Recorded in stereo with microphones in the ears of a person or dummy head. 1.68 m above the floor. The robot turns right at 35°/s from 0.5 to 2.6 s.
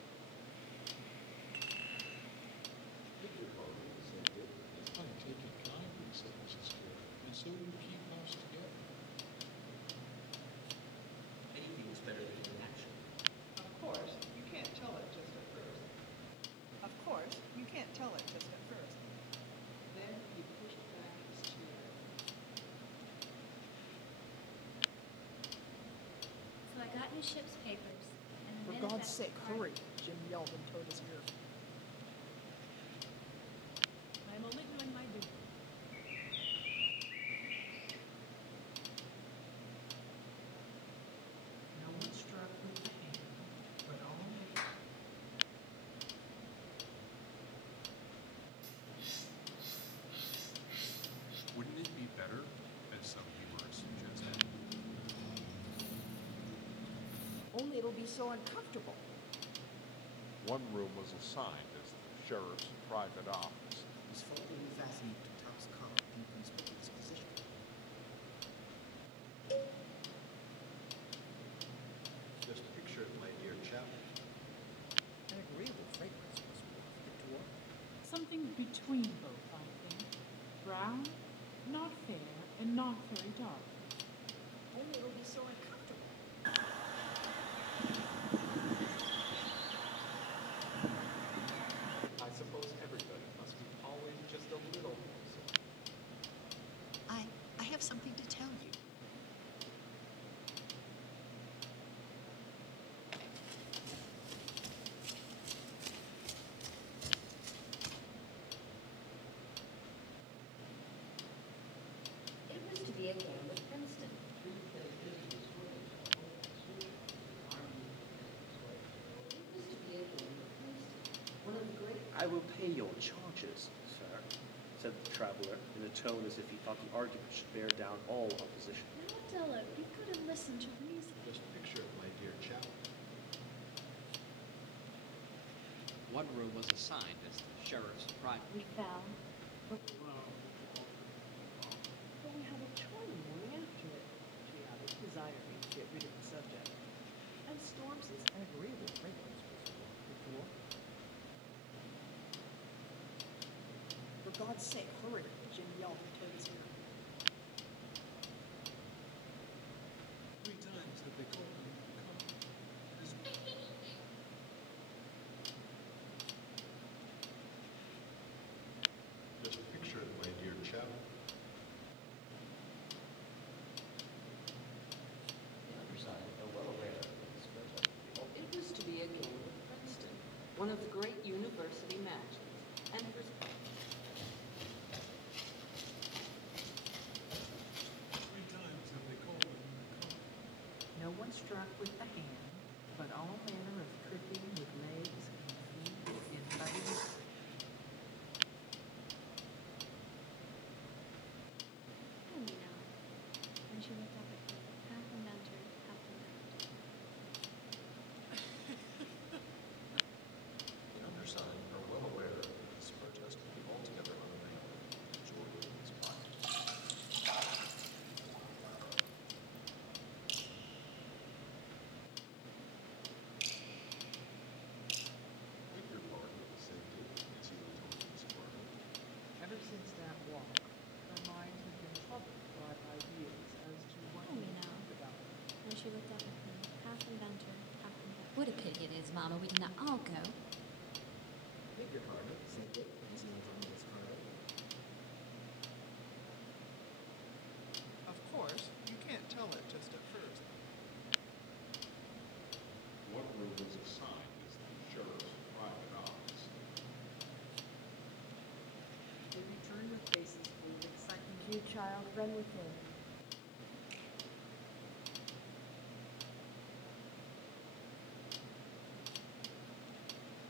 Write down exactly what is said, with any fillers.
So do we keep us together. Anything is better than inaction. Of course, you can't tell it just at first. Of course, you can't tell it just at first. Then he pushed back his chair. So I got new ship's papers. And the For God's sake, hurry, Jim yelled and towed his ear. I'm only doing my duty. Wouldn't it be better, as some viewers suggested? Only it'll be so uncomfortable. One room was assigned as the sheriff's private office. Was folding fastened to Top's collar in conspicuous position. Just picture it, my dear chap. An agreeable fragrance was wafted toward. Something between both, I think. Brown, not fair, and not very dark. Only it'll be so uncomfortable. I suppose everybody must be always just a little wholesome. I, I have something to tell you. To be a game with Princeton. It was to be a game with Princeton. One of the great. I will pay your charges, sir, said the traveler in a tone as if he thought the argument should bear down all opposition. Now, Adela, you could have listened to reason. Just picture it, my dear chap. One room was assigned as the sheriff's private. We found. But we had a charming morning after it, she added, desiring to get rid of the subject. And Storm's an agreeable fragrance was wafted toward. For God's sake, hurry, Jim yelled and towed his ear. Three times have they called him to come. His Just picture it, my dear chap. It was to be a game with Princeton, one of the great university matches, and for three times have they called him to come. No one struck with the hand, but all manner of tripping with legs and feet and bodies. Oh, you know, when she looked up at me, half inventor, half inventor. The undersigned are well aware that this protest will be altogether unavailable to the majority of this body. Beg your pardon for the safety, Nancy Littleton's apartment. Ever since that walk, her mind had been troubled by ideas as to what oh, you know. About her. When she looked up at me, half inventor, half inventor. What a pity it is, Mama, we did not all go. Beg your pardon, said Dick, as he went on his card. Of course, you can't tell it just at first. What room was assigned as the sheriff's private office? They returned with faces full of excitement. You, child, run within.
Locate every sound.
1.5 s a clink: 20° right (ahead or behind), 1.1 m; by 2.3 s 5° right (ahead or behind), 1.1 m
3.2 s a man speaking: 30° left (ahead or behind), 7.5 m
5.0 s a man speaking: 45° left (ahead or behind), 2 m
11.5 s a man speaking: 65° right (ahead or behind), 3.5 m
13.6 s a woman speaking: 5° right (ahead or behind), 5.5 m
16.8 s a woman speaking: 45° right (ahead or behind), 0.8 m
19.9 s a woman speaking: 30° left (ahead or behind), 5 m
26.7 s a woman speaking: 50° left (ahead or behind), 1.4 m
28.7 s a woman speaking: 10° left (ahead or behind), 0.6 m
34.2 s a woman speaking: 25° left (ahead or behind), 0.7 m
35.9 s a bird: 35° left (ahead or behind), 0.6 m
41.7 s a woman speaking: 80° right, 5 m
44.6 s a clap: 55° left (ahead or behind), 1.6 m
48.6 s a bird: 25° right (ahead or behind), 2.5 m
51.5 s a man speaking: 65° left (ahead or behind), 1.1 m
53.8 s a dropped coin: 55° left (ahead or behind), 5.5 m
57.5 s a woman speaking: 25° left (ahead or behind), 0.9 m
60.4 s a man speaking: 20° left (ahead or behind), 0.5 m
64.0 s a man speaking: 85° left, 2.5 m
69.5 s a cowbell: 40° left (ahead or behind), 0.9 m
72.5 s a man speaking: 75° right (ahead or behind), 2.5 m
75.3 s a man speaking: 35° left (ahead or behind), 0.5 m
78.0 s a woman speaking: 15° left (ahead or behind), 0.8 m
84.7 s a woman speaking: 75° right (ahead or behind), 2.5 m
86.5 s a bird: 35° right (ahead or behind), 0.7 m
92.2 s a man speaking: 15° left (ahead or behind), 2.5 m
97.1 s a woman speaking: 75° left (ahead or behind), 0.7 m
103.1 s running footsteps: centre (ahead or behind), 1.9 m; by 108.0 s 60° right (ahead or behind), 4.5 m
112.5 s a woman speaking: 10° left (ahead or behind), 3.5 m
114.4 s a man speaking: 15° left (ahead or behind), 6 m
119.3 s a woman speaking: 25° right (ahead or behind), 7.5 m
122.1 s a man speaking: 20° right (ahead or behind), 1.0 m
128.9 s a woman speaking: 50° right (ahead or behind), 1.4 m
131.2 s a man speaking: 60° right (ahead or behind), 2.5 m
136.1 s a man speaking: 60° right (ahead or behind), 1.0 m
138.5 s a woman speaking: 5° left (ahead or behind), 1.7 m
139.9 s a woman speaking: 85° left, 1.1 m
142.2 s a woman speaking: 15° right (ahead or behind), 1.3 m
148.3 s a man speaking: 15° right (ahead or behind), 0.6 m
154.2 s a woman speaking: 30° left (ahead or behind), 1.0 m
160.4 s a man speaking: 75° left (ahead or behind), 2.5 m
163.2 s a giggle: centre (ahead or behind), 9 m
169.4 s a man speaking: 60° left (ahead or behind), 4 m
175.7 s a man speaking: 5° left (ahead or behind), 9 m
178.3 s a woman speaking: 20° left (ahead or behind), 2.0 m
183.4 s running footsteps: 10° left (ahead or behind), 6.5 m; by 188.2 s 5° right (ahead or behind), 9 m
188.3 s a man speaking: 50° right (ahead or behind), 2.5 m
190.9 s a woman speaking: 15° left (ahead or behind), 1.1 m
196.0 s crushing: 60° right (ahead or behind), 4 m
202.3 s a woman speaking: centre (ahead or behind), 0.8 m
208.3 s a giggle: 70° right (ahead or behind), 1.2 m
210.9 s a man speaking: 75° left (ahead or behind), 3.5 m
216.0 s a splash: 55° right (ahead or behind), 3.5 m
220.3 s dripping: 75° right (ahead or behind), 9.5 m
225.7 s a man speaking: 50° left (ahead or behind), 3.5 m
229.4 s a woman speaking: 5° right (ahead or behind), 1.0 m
234.2 s a woman speaking: 25° right (ahead or behind), 0.7 m
238.4 s a woman speaking: 70° right (ahead or behind), 1.0 m
241.7 s a man speaking: 85° left, 2 m
248.1 s a woman speaking: 50° left (ahead or behind), 0.7 m
253.1 s a man speaking: 60° left (ahead or behind), 4 m
259.3 s a woman speaking: 60° left (ahead or behind), 0.7 m
261.3 s a woman speaking: 10° left (ahead or behind), 1.0 m
263.9 s a finger snap: 85° right, 7 m